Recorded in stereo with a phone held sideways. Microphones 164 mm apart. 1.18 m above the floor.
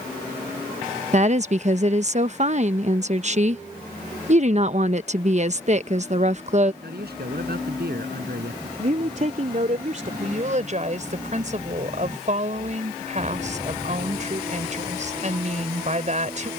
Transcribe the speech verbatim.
"That is because it is so fine," answered she. "You do not want it to be as thick as the rough cloth." Mariushka, what about the deer, Andrea? Really taking note of your stuff. We eulogize the principle of following paths of own true interest, and mean by that to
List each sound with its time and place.
1.1 s a woman speaking: 45° right (ahead or behind)
6.8 s a man speaking: 75° right (ahead or behind)
8.8 s a man speaking: 50° right (ahead or behind)
10.2 s a woman speaking: 50° right (ahead or behind)